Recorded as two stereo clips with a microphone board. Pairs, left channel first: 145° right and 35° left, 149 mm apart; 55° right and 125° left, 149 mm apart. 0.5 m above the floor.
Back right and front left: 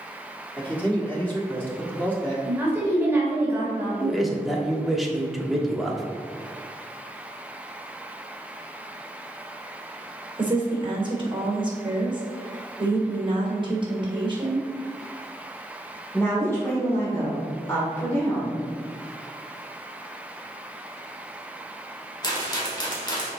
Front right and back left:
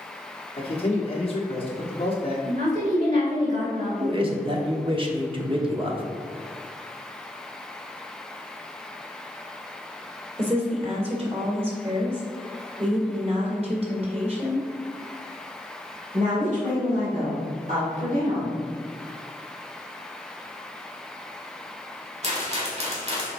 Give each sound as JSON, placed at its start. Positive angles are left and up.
{"t": 0.6, "sound": "a man speaking", "azimuth_deg": -75, "distance_m": 1.4}
{"t": 2.5, "sound": "a woman speaking", "azimuth_deg": 105, "distance_m": 1.7}
{"t": 4.0, "sound": "a man speaking", "azimuth_deg": 120, "distance_m": 0.9}
{"t": 10.4, "sound": "a woman speaking", "azimuth_deg": 85, "distance_m": 1.9}
{"t": 16.1, "sound": "a woman speaking", "azimuth_deg": 140, "distance_m": 2.0}
{"t": 22.2, "sound": "a rattle", "azimuth_deg": 155, "distance_m": 1.8}